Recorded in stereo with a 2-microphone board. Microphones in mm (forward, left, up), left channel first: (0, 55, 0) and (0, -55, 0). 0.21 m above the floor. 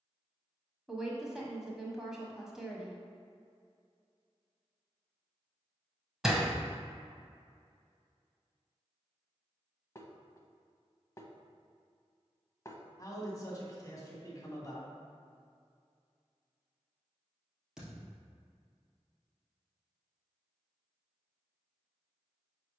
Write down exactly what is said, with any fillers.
Await the sentence of impartial posterity. How did such a catastrophe come about?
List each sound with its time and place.
0.9 s a woman speaking: 5° right (ahead or behind), 1.2 m
6.2 s a door slam: 5° right (ahead or behind), 1.1 m
9.9 s dishes clattering: 30° left (ahead or behind), 0.8 m
13.0 s a man speaking: 30° left (ahead or behind), 1.7 m
17.8 s a thud: 5° right (ahead or behind), 2 m